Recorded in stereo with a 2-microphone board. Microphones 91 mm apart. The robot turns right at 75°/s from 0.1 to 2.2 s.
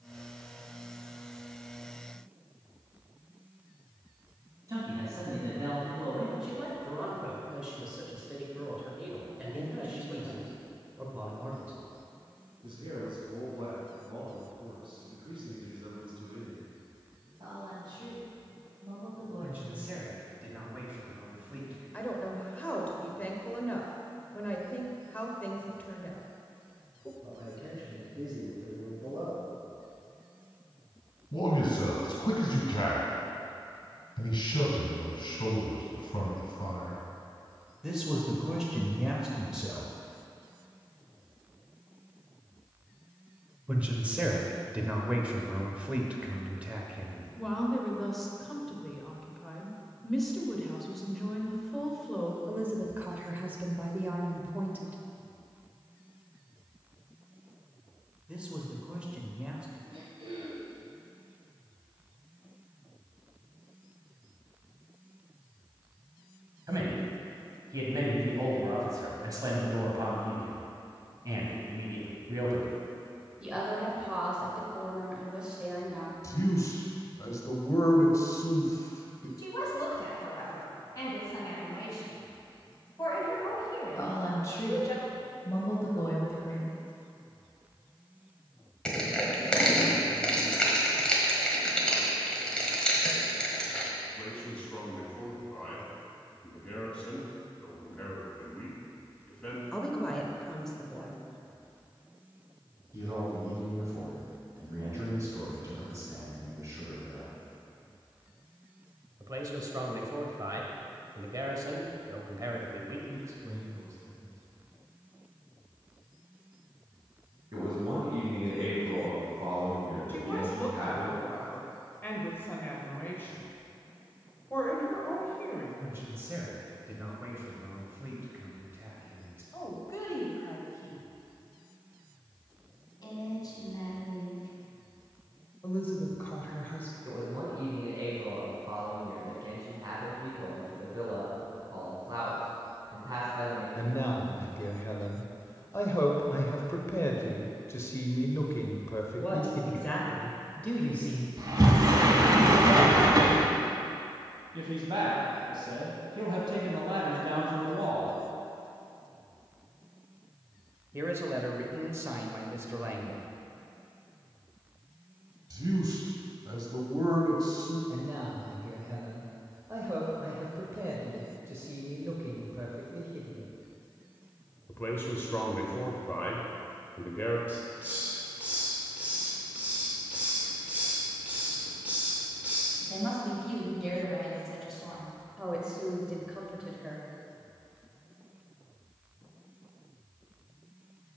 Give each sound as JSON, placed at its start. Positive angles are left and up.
{"t": 4.7, "sound": "a man speaking", "side_deg": -40, "distance_m": 2.5}
{"t": 6.4, "sound": "a woman speaking", "side_deg": -10, "distance_m": 1.4}
{"t": 9.4, "sound": "a man speaking", "side_deg": -20, "distance_m": 1.2}
{"t": 12.6, "sound": "a man speaking", "side_deg": -65, "distance_m": 2.5}
{"t": 17.4, "sound": "a woman speaking", "side_deg": -55, "distance_m": 2.5}
{"t": 19.4, "sound": "a man speaking", "side_deg": -15, "distance_m": 2.5}
{"t": 21.9, "sound": "a woman speaking", "side_deg": 15, "distance_m": 1.1}
{"t": 27.2, "sound": "a man speaking", "side_deg": -50, "distance_m": 3.0}
{"t": 31.3, "sound": "a man speaking", "side_deg": 55, "distance_m": 3.0}
{"t": 37.8, "sound": "a man speaking", "side_deg": -5, "distance_m": 1.0}
{"t": 43.7, "sound": "a man speaking", "side_deg": -15, "distance_m": 0.9}
{"t": 47.4, "sound": "a woman speaking", "side_deg": 5, "distance_m": 1.1}
{"t": 52.5, "sound": "a woman speaking", "side_deg": -20, "distance_m": 0.9}
{"t": 58.3, "sound": "a man speaking", "side_deg": -10, "distance_m": 1.2}
{"t": 59.9, "sound": "throat clearing", "side_deg": -75, "distance_m": 3.0}
{"t": 66.7, "sound": "a man speaking", "side_deg": -40, "distance_m": 1.9}
{"t": 73.4, "sound": "a woman speaking", "side_deg": -10, "distance_m": 1.6}
{"t": 76.2, "sound": "a man speaking", "side_deg": 35, "distance_m": 1.2}
{"t": 79.4, "sound": "a woman speaking", "side_deg": 40, "distance_m": 2.5}
{"t": 84.0, "sound": "a woman speaking", "side_deg": 30, "distance_m": 1.8}
{"t": 88.8, "sound": "crushing", "side_deg": 10, "distance_m": 1.4}
{"t": 94.0, "sound": "a man speaking", "side_deg": 10, "distance_m": 2.0}
{"t": 99.7, "sound": "a woman speaking", "side_deg": 5, "distance_m": 1.0}
{"t": 102.9, "sound": "a man speaking", "side_deg": -35, "distance_m": 2.5}
{"t": 109.2, "sound": "a man speaking", "side_deg": -40, "distance_m": 1.2}
{"t": 113.1, "sound": "a man speaking", "side_deg": -35, "distance_m": 1.9}
{"t": 117.5, "sound": "a man speaking", "side_deg": -50, "distance_m": 3.0}
{"t": 120.1, "sound": "a woman speaking", "side_deg": 20, "distance_m": 1.4}
{"t": 125.8, "sound": "a man speaking", "side_deg": -25, "distance_m": 1.9}
{"t": 129.5, "sound": "a woman speaking", "side_deg": 35, "distance_m": 1.3}
{"t": 133.0, "sound": "a woman speaking", "side_deg": 45, "distance_m": 2.5}
{"t": 135.6, "sound": "a woman speaking", "side_deg": 20, "distance_m": 1.4}
{"t": 137.1, "sound": "a man speaking", "side_deg": -45, "distance_m": 2.5}
{"t": 143.8, "sound": "a man speaking", "side_deg": 30, "distance_m": 0.9}
{"t": 149.2, "sound": "a man speaking", "side_deg": 15, "distance_m": 1.2}
{"t": 151.4, "sound": "a sliding door", "side_deg": -45, "distance_m": 1.0}
{"t": 154.5, "sound": "a man speaking", "side_deg": -60, "distance_m": 2.5}
{"t": 160.9, "sound": "a man speaking", "side_deg": -30, "distance_m": 0.9}
{"t": 165.5, "sound": "a man speaking", "side_deg": -45, "distance_m": 1.4}
{"t": 167.9, "sound": "a man speaking", "side_deg": -30, "distance_m": 1.0}
{"t": 174.7, "sound": "a man speaking", "side_deg": 25, "distance_m": 0.9}
{"t": 177.5, "sound": "a hiss", "side_deg": -15, "distance_m": 2.5}
{"t": 182.8, "sound": "a woman speaking", "side_deg": -5, "distance_m": 2.5}
{"t": 185.4, "sound": "a woman speaking", "side_deg": -10, "distance_m": 1.3}